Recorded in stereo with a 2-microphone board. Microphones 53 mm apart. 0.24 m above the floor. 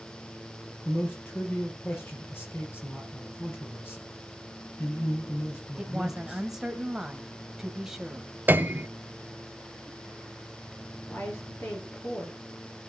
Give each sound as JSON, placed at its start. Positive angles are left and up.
{"t": 0.8, "sound": "a man speaking", "side_deg": 40, "distance_m": 5.0}
{"t": 5.8, "sound": "a woman speaking", "side_deg": -10, "distance_m": 1.6}
{"t": 8.5, "sound": "a piano", "side_deg": -35, "distance_m": 0.7}
{"t": 11.1, "sound": "a woman speaking", "side_deg": 50, "distance_m": 4.0}